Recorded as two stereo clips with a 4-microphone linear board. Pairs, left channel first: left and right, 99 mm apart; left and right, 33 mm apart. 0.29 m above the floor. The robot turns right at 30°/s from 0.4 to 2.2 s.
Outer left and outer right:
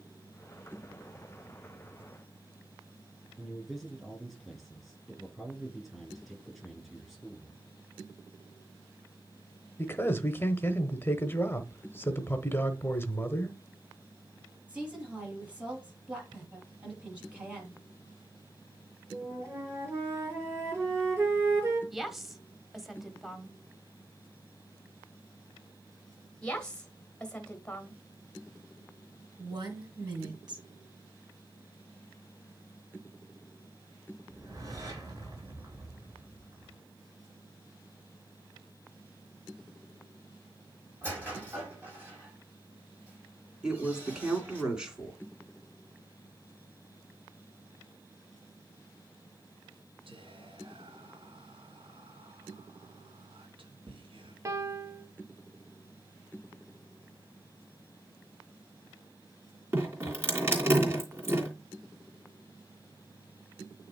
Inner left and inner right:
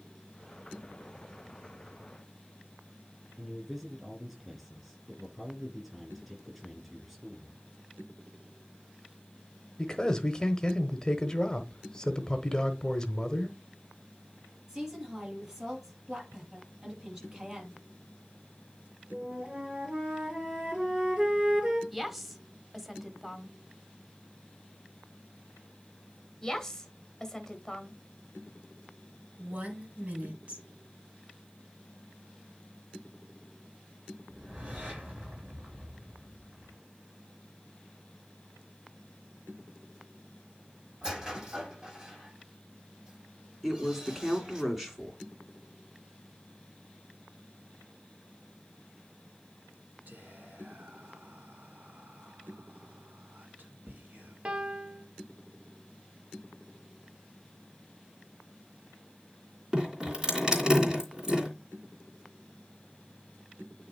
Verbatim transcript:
When you have visited all these places, it will probably be time to take the train to your school. Because we can't get him to take a drop, said the puppy dog boy's mother. Season highly with salt, black pepper, and a pinch of cayenne. Yes, assented Thong. Yes, assented Thong. One minute. It was the Count de Rochefort.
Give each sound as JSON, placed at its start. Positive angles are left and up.
{"t": 3.4, "sound": "a man speaking", "side_deg": 0, "distance_m": 4.0}
{"t": 9.8, "sound": "a man speaking", "side_deg": 20, "distance_m": 0.9}
{"t": 14.7, "sound": "a woman speaking", "side_deg": -10, "distance_m": 6.5}
{"t": 19.1, "sound": "a flute", "side_deg": -25, "distance_m": 6.5}
{"t": 21.9, "sound": "a woman speaking", "side_deg": -5, "distance_m": 1.2}
{"t": 26.4, "sound": "a woman speaking", "side_deg": 10, "distance_m": 1.4}
{"t": 29.4, "sound": "a woman speaking", "side_deg": -45, "distance_m": 2.5}
{"t": 34.3, "sound": "a whoosh", "side_deg": -35, "distance_m": 4.0}
{"t": 41.0, "sound": "a squeak", "side_deg": -20, "distance_m": 6.0}
{"t": 43.6, "sound": "a woman speaking", "side_deg": -10, "distance_m": 2.5}
{"t": 50.1, "sound": "whispering", "side_deg": -65, "distance_m": 2.5}
{"t": 54.5, "sound": "a piano", "side_deg": -30, "distance_m": 0.7}
{"t": 59.7, "sound": "dripping", "side_deg": -25, "distance_m": 3.0}